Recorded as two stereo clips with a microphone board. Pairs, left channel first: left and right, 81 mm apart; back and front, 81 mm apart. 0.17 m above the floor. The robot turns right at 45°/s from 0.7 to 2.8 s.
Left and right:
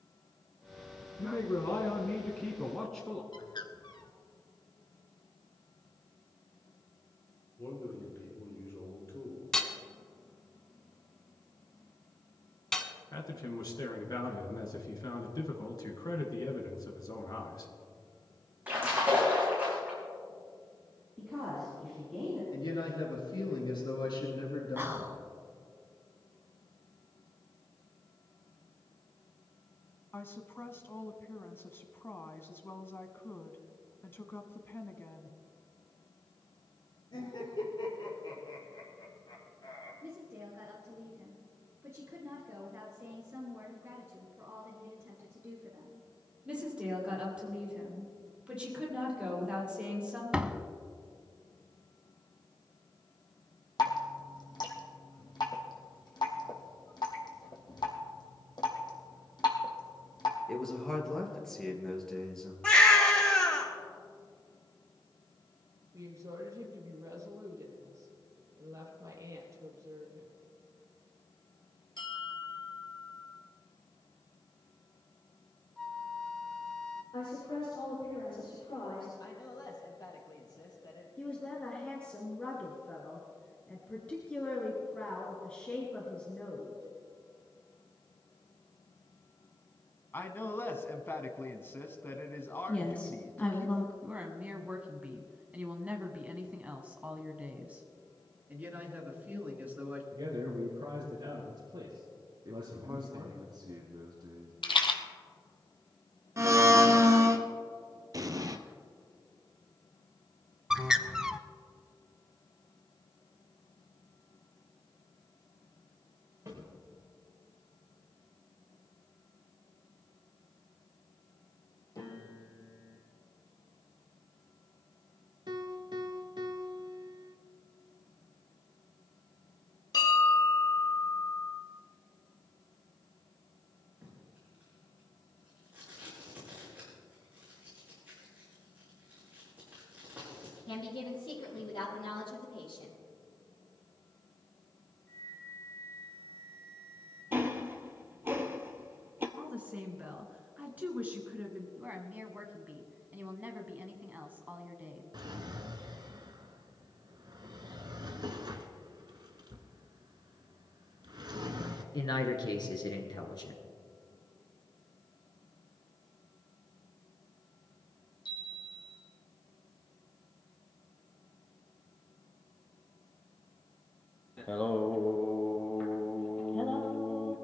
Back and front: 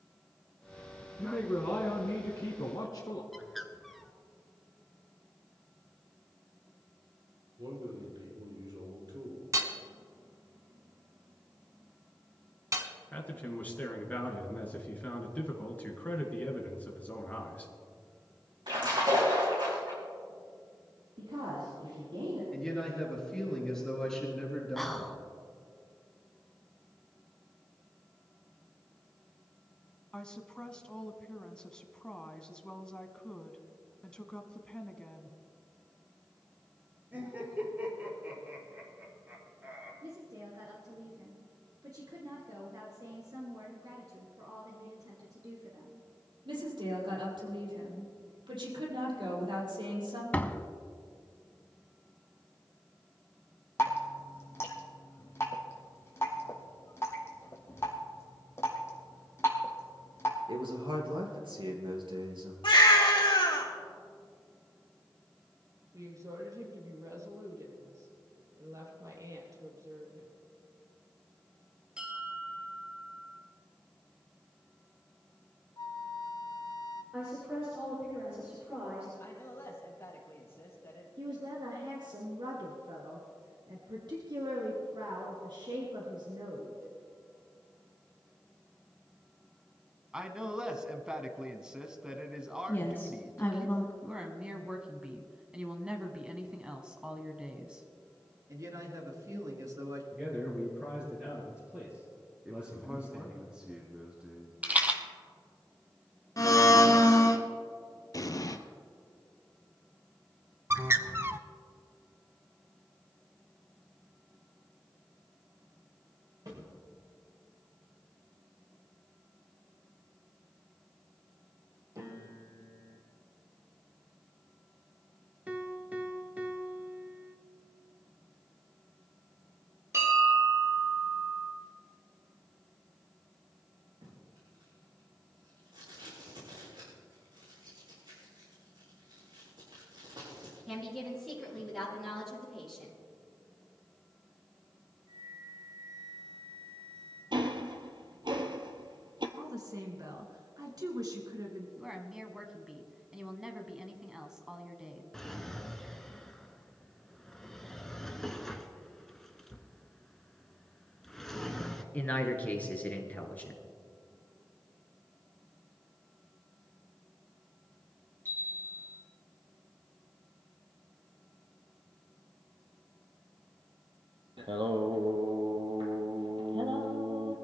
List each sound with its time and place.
1.2 s a man speaking: 100° left, 1.3 m; by 3.2 s 175° left, 1.3 m
3.3 s a bird: 95° left, 1.0 m
7.6 s a man speaking: 30° left, 5.5 m
9.5 s hammering: 10° left, 1.2 m
13.1 s a man speaking: 115° left, 2.5 m
18.7 s a splash: 20° right, 5 m
21.2 s a woman speaking: 5° right, 5 m
22.5 s a man speaking: 100° left, 3.5 m
24.8 s whispering: 95° right, 1.3 m
30.1 s a woman speaking: 115° left, 1.1 m
37.1 s laughter: 70° left, 5 m
40.0 s a woman speaking: 35° right, 2.5 m
46.5 s a woman speaking: 15° right, 5.5 m
50.3 s a door slam: 145° right, 0.7 m
53.8 s dripping: 120° left, 2.5 m
60.5 s a man speaking: 5° left, 3 m
62.6 s a baby crying: 165° left, 3.5 m
65.9 s a woman speaking: 45° right, 4 m
72.0 s a bell: 80° left, 2.5 m
75.8 s a flute: 170° left, 0.6 m
77.1 s a woman speaking: 75° left, 6.5 m
79.2 s a man speaking: 120° left, 4 m
81.2 s a woman speaking: 15° left, 2.0 m
86.8 s a cowbell: 60° right, 6.5 m
90.1 s a man speaking: 70° left, 1.2 m
92.7 s a woman speaking: 150° left, 1.8 m
94.0 s a woman speaking: 55° right, 1.1 m
98.5 s a man speaking: 30° right, 2.5 m
100.1 s a man speaking: 75° right, 2.5 m
102.5 s a man speaking: 75° right, 1.7 m
104.6 s a rattle: 75° left, 1.2 m
106.4 s a blender: 135° right, 1.2 m
108.1 s an explosion: 135° right, 1.0 m
110.7 s a bird: 15° right, 0.6 m
116.5 s a thud: 40° right, 6 m
122.0 s a piano: 50° left, 3 m
125.5 s a piano: 70° right, 1.0 m
129.9 s a bell: 55° left, 3.5 m
134.0 s tape being pulled: 20° right, 6.5 m
140.7 s a woman speaking: 90° left, 5.5 m
145.1 s a flute: 30° left, 5 m
147.3 s ticking: 25° right, 1.0 m
149.4 s a woman speaking: 25° right, 2.5 m
151.8 s a woman speaking: 70° right, 1.3 m
155.1 s a drawer: 95° right, 1.1 m
161.9 s a man speaking: 115° left, 2 m
168.2 s a chime: 115° left, 2.5 m
174.4 s singing: 15° left, 1.6 m